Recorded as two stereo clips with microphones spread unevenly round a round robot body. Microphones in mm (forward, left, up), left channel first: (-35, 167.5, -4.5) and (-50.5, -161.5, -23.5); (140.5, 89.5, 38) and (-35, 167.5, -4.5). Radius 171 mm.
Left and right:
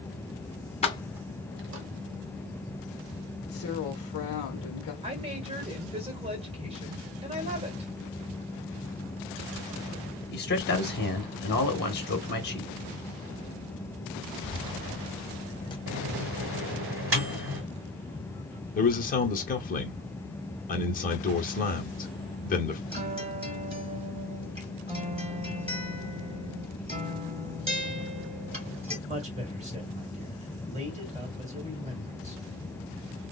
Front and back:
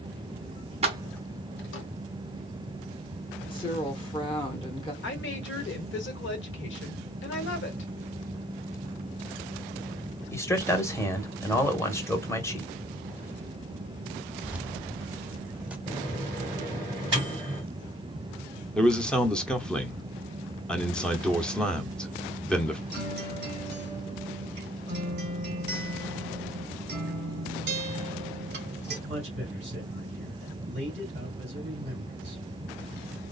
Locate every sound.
0.8 s keys jangling: 155° left, 0.7 m; by 1.9 s 45° right, 0.9 m
3.5 s a woman speaking: 50° left, 1.0 m
5.0 s a woman speaking: 25° right, 1.1 m
10.3 s a man speaking: 65° left, 1.3 m
14.4 s keys jangling: 145° left, 0.5 m
15.9 s a microwave: 135° right, 2 m
18.8 s a man speaking: 90° left, 0.7 m
22.9 s a guitar: 160° right, 2.5 m
29.1 s a man speaking: 160° right, 2.5 m